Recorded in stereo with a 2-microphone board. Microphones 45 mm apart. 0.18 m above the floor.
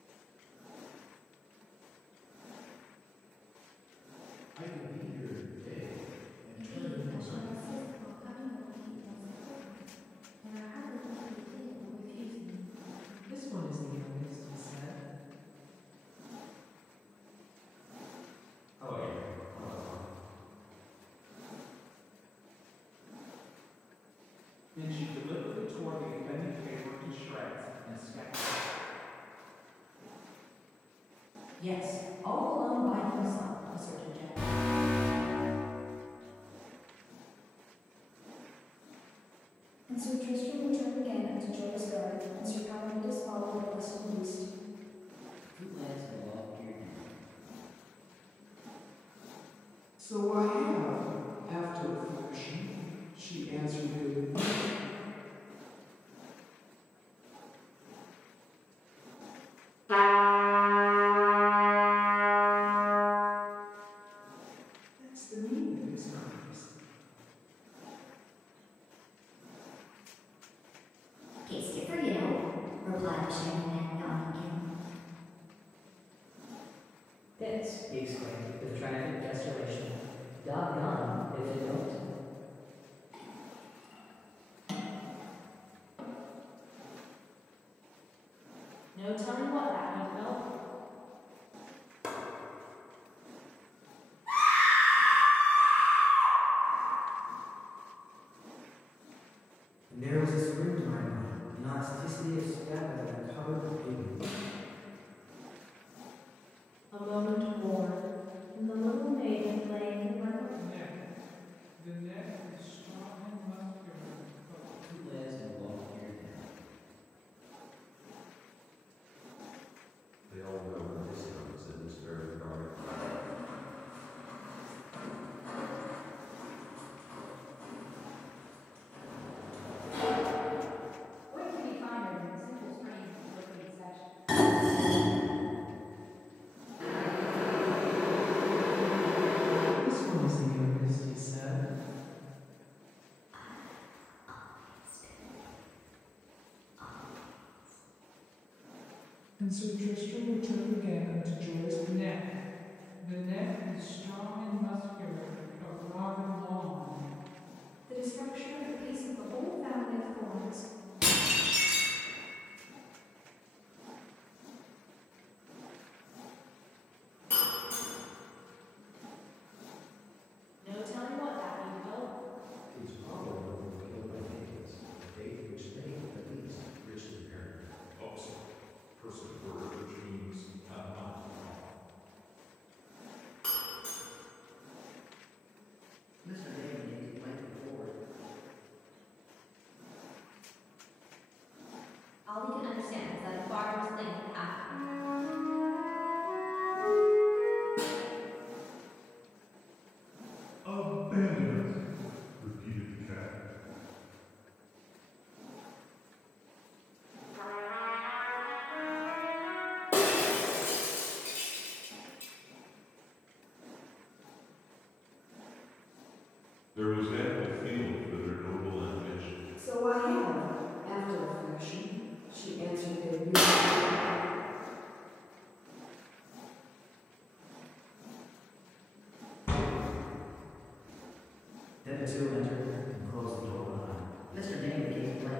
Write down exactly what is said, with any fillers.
I could be here today and turn it around. This one is the youngest, he said. How are you? Then she deliberately tore the offending paper to shreds and scattered it. Yes, all alone by himself, asserted Jack. And Sir Tristram returned again unto Joyous Gard, and Sir Palomides followed the vessel east. Two lands are loftier than So I have, after a fashion, she answered with That's the meaning of his kindness. It's good for you, replied the shaggy man, yawning again. This, he exclaimed with triumphant desolation. Doggone if it don't. No telling what that might help. And there was a springtime, an elasticity of step that had covered the pavement. A moment more, and the little maiden lay in the neck. The neck is strong and muscular. Two legs and walk here now. They all know that his son is in this very garden. Where can you find her in the simple springs of liquid session? This one is the youngest, he said. And Sir Tristram returned again unto Joyous neck. The neck is strong and muscular, but broad and long. The destruction of the peace of the whole family of thorns. No telling what that would help. It's probably what will kill by Hades, a faith which they, at least, richly inherit. Also, person word which means have not. Mister David needs to plank forward. All he can understand is that a farmer's thing can happen. Abandonment, repeated the cat. There was ample field for their noble ambition. So I have, after a fashion, she answered their usual. Then the two entered and closed the door behind. Mister David gave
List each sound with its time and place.
4.5 s a man speaking: 45° left (ahead or behind), 1.8 m; by 7.6 s 25° right (ahead or behind), 1.4 m
6.6 s a woman speaking: 15° right (ahead or behind), 1.1 m
13.3 s a woman speaking: 20° right (ahead or behind), 1.0 m
18.8 s a man speaking: 20° left (ahead or behind), 1.0 m
24.8 s a woman speaking: 25° right (ahead or behind), 1.3 m
28.3 s a gunshot: 20° left (ahead or behind), 1.3 m
31.6 s a woman speaking: 15° right (ahead or behind), 1.0 m
34.4 s an alarm: 15° left (ahead or behind), 1.7 m
39.9 s a woman speaking: 10° left (ahead or behind), 1.5 m
45.4 s a man speaking: 5° left (ahead or behind), 1.7 m
50.0 s a woman speaking: 5° right (ahead or behind), 1.0 m
54.4 s a snare drum: 75° left (ahead or behind), 1.7 m
59.9 s a trumpet: 50° left (ahead or behind), 0.7 m
65.0 s a woman speaking: 45° left (ahead or behind), 1.9 m
71.5 s a woman speaking: 20° left (ahead or behind), 1.5 m
77.4 s a man speaking: 35° left (ahead or behind), 1.8 m
83.1 s a clink: 5° right (ahead or behind), 0.6 m
88.9 s a woman speaking: 20° left (ahead or behind), 1.5 m
92.0 s chopping: 20° right (ahead or behind), 0.7 m
94.3 s a scream: 30° left (ahead or behind), 1.9 m
99.9 s a man speaking: 5° left (ahead or behind), 1.2 m
104.2 s a snare drum: centre (ahead or behind), 0.9 m
106.9 s a woman speaking: 30° left (ahead or behind), 1.1 m
110.6 s a woman speaking: centre (ahead or behind), 1.2 m
114.7 s a man speaking: 20° right (ahead or behind), 1.2 m
120.3 s a man speaking: 20° left (ahead or behind), 1.7 m
122.8 s writing: 30° left (ahead or behind), 1.4 m
129.0 s a sliding door: 35° left (ahead or behind), 1.5 m
131.3 s a woman speaking: 45° left (ahead or behind), 1.9 m
134.3 s dishes clattering: 5° left (ahead or behind), 1.2 m
136.8 s boiling: 30° right (ahead or behind), 0.9 m
139.8 s a woman speaking: 25° left (ahead or behind), 1.4 m
143.3 s whispering: 40° left (ahead or behind), 1.6 m
149.4 s a woman speaking: 20° right (ahead or behind), 1.0 m
151.8 s a woman speaking: centre (ahead or behind), 1.4 m
157.9 s a woman speaking: 15° right (ahead or behind), 1.6 m
161.0 s dishes clattering: 20° right (ahead or behind), 1.1 m
167.3 s breaking glass: 55° left (ahead or behind), 1.9 m
170.6 s a woman speaking: centre (ahead or behind), 1.0 m
172.7 s a man speaking: 30° left (ahead or behind), 1.3 m
178.0 s a man speaking: 5° right (ahead or behind), 1.2 m
183.4 s breaking glass: 20° left (ahead or behind), 1.1 m
186.2 s a man speaking: 10° left (ahead or behind), 1.7 m
192.3 s a woman speaking: 15° left (ahead or behind), 1.3 m
194.7 s a flute: 40° right (ahead or behind), 0.5 m
197.8 s a snare drum: 50° left (ahead or behind), 0.7 m
200.6 s a man speaking: 25° right (ahead or behind), 1.3 m
207.3 s a trumpet: 70° left (ahead or behind), 0.6 m
209.9 s breaking glass: 70° left (ahead or behind), 0.7 m
216.8 s a man speaking: 25° left (ahead or behind), 1.3 m
219.6 s a woman speaking: 40° left (ahead or behind), 1.8 m
223.3 s a gunshot: 10° right (ahead or behind), 0.5 m
229.5 s a thud: 65° left (ahead or behind), 1.8 m
231.8 s a man speaking: 10° right (ahead or behind), 1.3 m
234.3 s a man speaking: 15° left (ahead or behind), 1.5 m